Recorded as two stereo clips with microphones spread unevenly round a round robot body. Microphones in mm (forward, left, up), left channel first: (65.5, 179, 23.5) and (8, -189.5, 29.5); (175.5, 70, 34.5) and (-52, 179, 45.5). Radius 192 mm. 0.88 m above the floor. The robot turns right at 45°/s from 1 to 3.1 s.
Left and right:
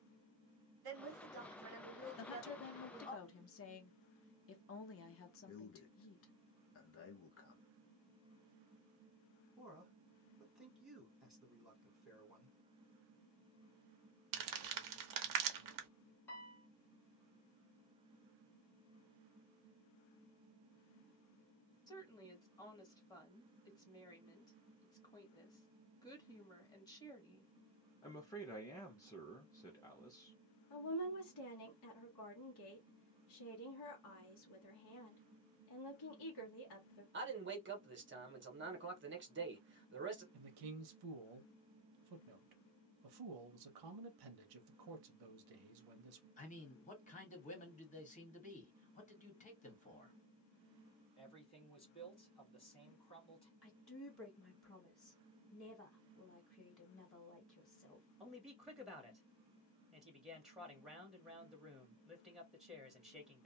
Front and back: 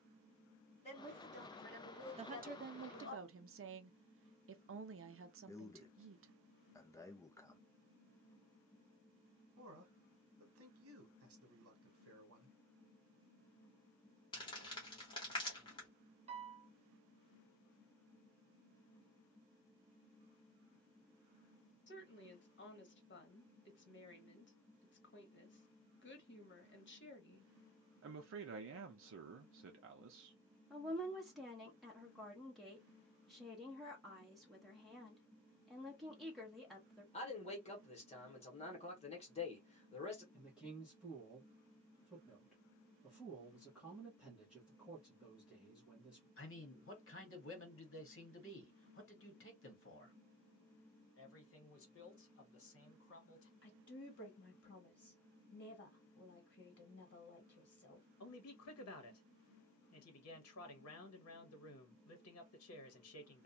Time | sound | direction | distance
0.8 | a woman speaking | 90° right | 1.4 m
2.1 | a woman speaking | 85° left | 0.7 m
5.5 | a man speaking | 45° left | 0.6 m
9.6 | a man speaking | 170° left | 1.1 m
14.3 | crumpling | 90° right | 0.7 m
16.3 | a piano | 160° left | 0.6 m
21.9 | a woman speaking | 5° left | 1.3 m
28.0 | a man speaking | 160° left | 0.6 m
30.7 | a woman speaking | 60° left | 1.1 m
37.1 | a man speaking | 65° right | 1.1 m
40.3 | a man speaking | 115° right | 0.6 m
46.4 | a man speaking | 10° left | 1.5 m
51.2 | a man speaking | 5° left | 1.5 m
53.6 | a woman speaking | 15° left | 1.6 m
58.2 | a man speaking | 10° right | 1.0 m